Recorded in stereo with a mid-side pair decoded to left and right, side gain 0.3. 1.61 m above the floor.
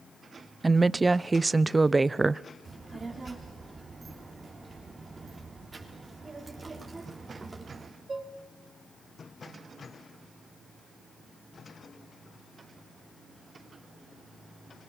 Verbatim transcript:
And Mitya hastened to obey her.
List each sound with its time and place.
0.6 s a woman speaking: 30° right, 0.7 m
2.6 s a child speaking: 35° right, 3.5 m
8.1 s dishes clattering: 45° right, 2.5 m